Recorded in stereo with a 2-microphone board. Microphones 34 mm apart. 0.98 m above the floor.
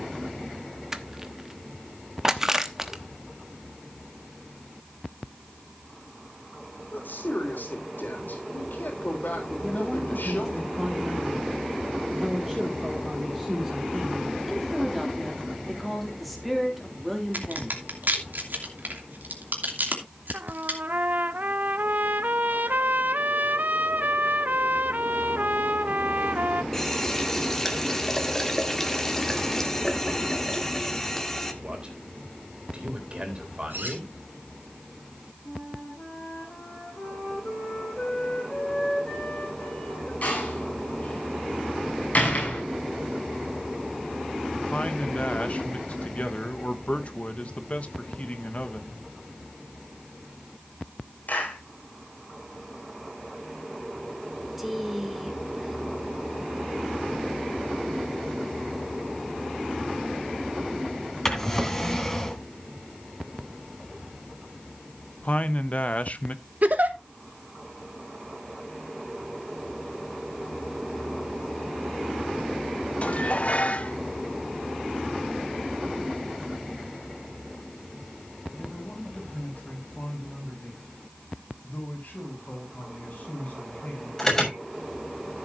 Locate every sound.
0.9 s crushing: 15° right (ahead or behind), 1.0 m
6.9 s a woman speaking: 85° left, 3.5 m
9.6 s a man speaking: centre (ahead or behind), 2.5 m
14.5 s a woman speaking: centre (ahead or behind), 2.5 m
17.3 s a crack: 75° right (ahead or behind), 2.5 m
20.3 s a trumpet: 65° right (ahead or behind), 0.5 m
26.7 s a running tap: 15° left (ahead or behind), 1.7 m
31.6 s a man speaking: 35° right (ahead or behind), 3.5 m
33.7 s cutlery clinking: 90° right, 4 m
35.5 s a flute: 50° left (ahead or behind), 10 m
40.2 s a door slam: 50° left (ahead or behind), 6.5 m
44.7 s a man speaking: 45° left (ahead or behind), 1.2 m
51.3 s a clap: 60° left (ahead or behind), 4.5 m
54.6 s a woman speaking: 5° right (ahead or behind), 2.5 m
61.2 s a drawer: 15° left (ahead or behind), 2 m
65.2 s a man speaking: 50° left (ahead or behind), 1.0 m
66.6 s a giggle: 55° right (ahead or behind), 1.2 m
73.0 s dishes clattering: 45° left (ahead or behind), 0.8 m
78.5 s a man speaking: 60° left (ahead or behind), 5.5 m
84.2 s an alarm: 20° left (ahead or behind), 6.5 m